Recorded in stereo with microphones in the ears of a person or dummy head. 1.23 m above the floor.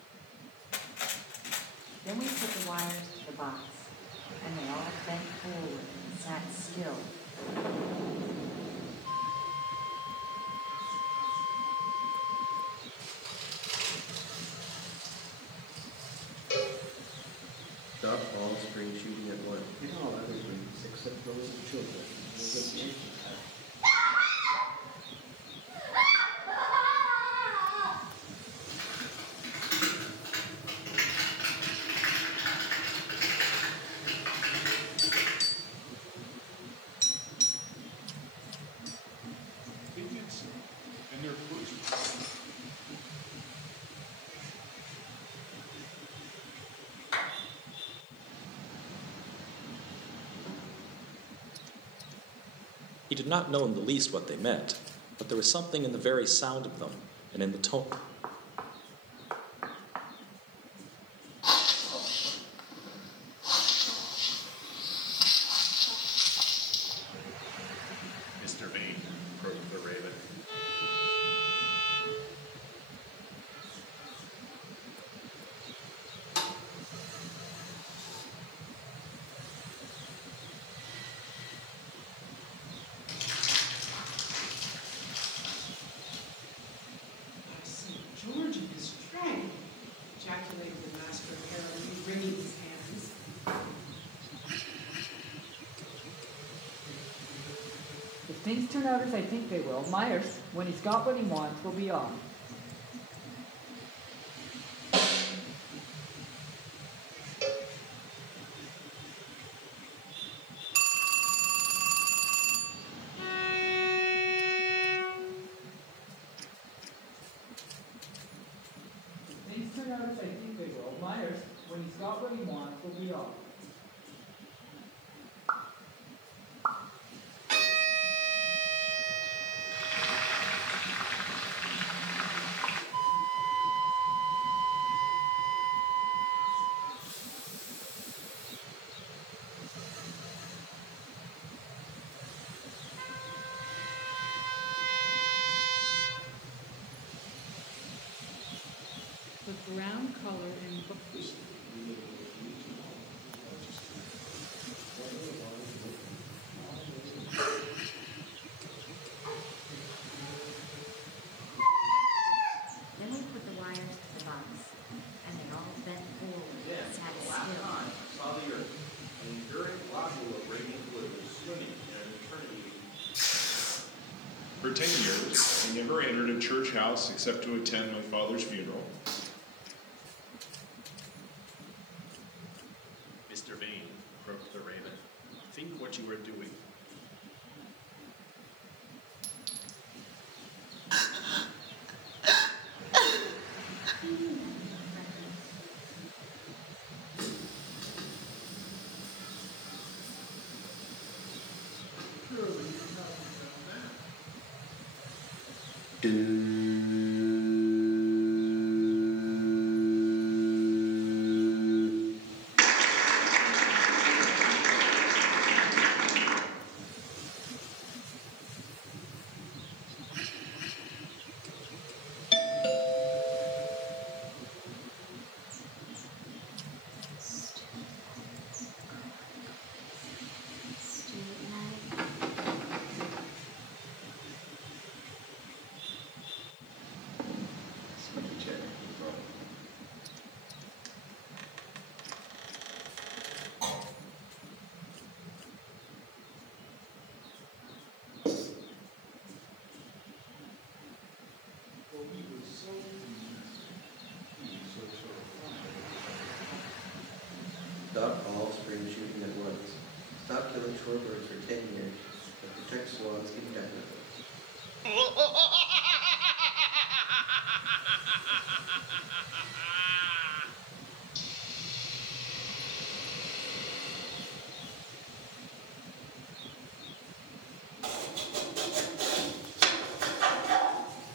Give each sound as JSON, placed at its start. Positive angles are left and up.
{"t": 0.7, "sound": "cutlery clinking", "side_deg": 60, "distance_m": 0.6}
{"t": 2.0, "sound": "a woman speaking", "side_deg": 15, "distance_m": 1.2}
{"t": 7.4, "sound": "an explosion", "side_deg": 10, "distance_m": 0.9}
{"t": 9.1, "sound": "a flute", "side_deg": 75, "distance_m": 0.7}
{"t": 13.0, "sound": "a crack", "side_deg": -45, "distance_m": 5.0}
{"t": 16.5, "sound": "a cowbell", "side_deg": 75, "distance_m": 3.0}
{"t": 18.0, "sound": "a man speaking", "side_deg": 75, "distance_m": 1.2}
{"t": 19.8, "sound": "a man speaking", "side_deg": -40, "distance_m": 1.5}
{"t": 22.4, "sound": "whispering", "side_deg": 55, "distance_m": 3.5}
{"t": 23.8, "sound": "a scream", "side_deg": -20, "distance_m": 1.2}
{"t": 28.7, "sound": "typing on a keyboard", "side_deg": 20, "distance_m": 3.5}
{"t": 35.0, "sound": "tapping", "side_deg": 15, "distance_m": 1.5}
{"t": 40.0, "sound": "a man speaking", "side_deg": -35, "distance_m": 1.2}
{"t": 41.8, "sound": "a drawer", "side_deg": 60, "distance_m": 1.4}
{"t": 47.1, "sound": "a clap", "side_deg": 80, "distance_m": 5.0}
{"t": 50.5, "sound": "a guitar", "side_deg": 30, "distance_m": 4.5}
{"t": 53.1, "sound": "a man speaking", "side_deg": -25, "distance_m": 0.5}
{"t": 57.9, "sound": "knocking", "side_deg": -10, "distance_m": 1.0}
{"t": 61.4, "sound": "breathing", "side_deg": 25, "distance_m": 1.0}
{"t": 68.4, "sound": "a man speaking", "side_deg": 65, "distance_m": 1.0}
{"t": 70.5, "sound": "a violin", "side_deg": 40, "distance_m": 1.9}
{"t": 76.3, "sound": "a thud", "side_deg": 70, "distance_m": 1.6}
{"t": 83.1, "sound": "crumpling", "side_deg": 55, "distance_m": 5.0}
{"t": 87.4, "sound": "a woman speaking", "side_deg": 80, "distance_m": 5.0}
{"t": 93.5, "sound": "a door slam", "side_deg": -40, "distance_m": 1.6}
{"t": 98.3, "sound": "a man speaking", "side_deg": -10, "distance_m": 0.6}
{"t": 104.9, "sound": "a snare drum", "side_deg": -30, "distance_m": 4.0}
{"t": 107.4, "sound": "a cowbell", "side_deg": -15, "distance_m": 0.7}
{"t": 110.8, "sound": "a phone ringing", "side_deg": -65, "distance_m": 1.3}
{"t": 113.2, "sound": "a violin", "side_deg": 30, "distance_m": 1.4}
{"t": 119.3, "sound": "a man speaking", "side_deg": 25, "distance_m": 2.0}
{"t": 125.5, "sound": "a pop", "side_deg": -15, "distance_m": 0.6}
{"t": 127.5, "sound": "a violin", "side_deg": -45, "distance_m": 1.9}
{"t": 129.7, "sound": "frying", "side_deg": 10, "distance_m": 0.7}
{"t": 132.9, "sound": "a flute", "side_deg": -35, "distance_m": 3.0}
{"t": 137.0, "sound": "a hiss", "side_deg": 35, "distance_m": 1.1}
{"t": 143.0, "sound": "a trumpet", "side_deg": -60, "distance_m": 2.0}
{"t": 149.5, "sound": "a woman speaking", "side_deg": 45, "distance_m": 0.7}
{"t": 151.0, "sound": "a man speaking", "side_deg": 55, "distance_m": 5.0}
{"t": 157.4, "sound": "a baby crying", "side_deg": 80, "distance_m": 2.0}
{"t": 163.0, "sound": "a woman speaking", "side_deg": 70, "distance_m": 1.1}
{"t": 166.6, "sound": "a man speaking", "side_deg": 30, "distance_m": 3.0}
{"t": 173.1, "sound": "tape being pulled", "side_deg": 75, "distance_m": 5.0}
{"t": 174.6, "sound": "a man speaking", "side_deg": 55, "distance_m": 1.4}
{"t": 179.1, "sound": "a gunshot", "side_deg": -25, "distance_m": 0.9}
{"t": 183.3, "sound": "a man speaking", "side_deg": 70, "distance_m": 1.0}
{"t": 189.2, "sound": "a clink", "side_deg": -80, "distance_m": 1.2}
{"t": 190.9, "sound": "crying", "side_deg": -30, "distance_m": 0.6}
{"t": 194.0, "sound": "a woman speaking", "side_deg": -80, "distance_m": 2.5}
{"t": 197.2, "sound": "a running tap", "side_deg": 10, "distance_m": 3.0}
{"t": 202.2, "sound": "a man speaking", "side_deg": 60, "distance_m": 1.0}
{"t": 206.0, "sound": "singing", "side_deg": 55, "distance_m": 1.1}
{"t": 212.6, "sound": "a clap", "side_deg": -75, "distance_m": 2.5}
{"t": 222.3, "sound": "a doorbell", "side_deg": 30, "distance_m": 1.2}
{"t": 227.2, "sound": "whispering", "side_deg": -20, "distance_m": 0.9}
{"t": 231.9, "sound": "a rattle", "side_deg": -5, "distance_m": 0.8}
{"t": 237.2, "sound": "a squeak", "side_deg": -60, "distance_m": 0.9}
{"t": 243.6, "sound": "a clunk", "side_deg": -35, "distance_m": 5.0}
{"t": 248.2, "sound": "writing", "side_deg": -30, "distance_m": 1.7}
{"t": 251.9, "sound": "a man speaking", "side_deg": -25, "distance_m": 2.5}
{"t": 257.9, "sound": "a man speaking", "side_deg": -45, "distance_m": 2.5}
{"t": 264.9, "sound": "laughter", "side_deg": -45, "distance_m": 0.6}
{"t": 271.1, "sound": "a hiss", "side_deg": 45, "distance_m": 3.0}
{"t": 277.8, "sound": "chopping", "side_deg": -55, "distance_m": 1.9}